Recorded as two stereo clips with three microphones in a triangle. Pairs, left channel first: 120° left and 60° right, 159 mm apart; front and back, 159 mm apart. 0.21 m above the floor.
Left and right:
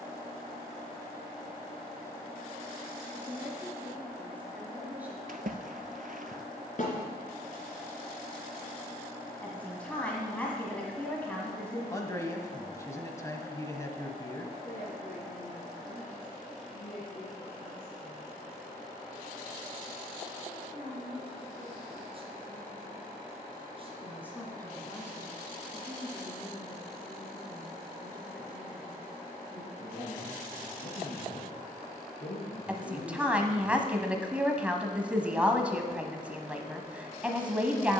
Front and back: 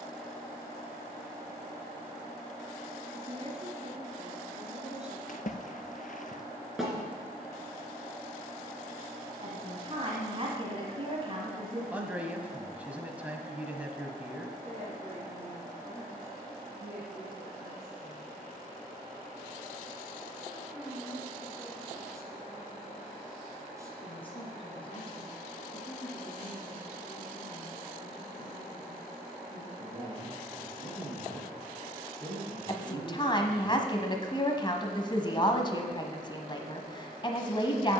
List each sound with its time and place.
3.1 s a woman speaking: 140° right, 2.5 m
5.3 s a splash: 30° right, 0.9 m
6.8 s a snare drum: 95° left, 2.5 m
9.4 s a woman speaking: 165° right, 1.6 m
11.9 s a man speaking: 120° left, 1.0 m
14.6 s a woman speaking: 120° left, 3.5 m
20.5 s a woman speaking: 110° right, 2.5 m
24.0 s a woman speaking: 45° left, 2.5 m
29.8 s a man speaking: 120° left, 4.5 m
32.7 s a woman speaking: 15° left, 1.2 m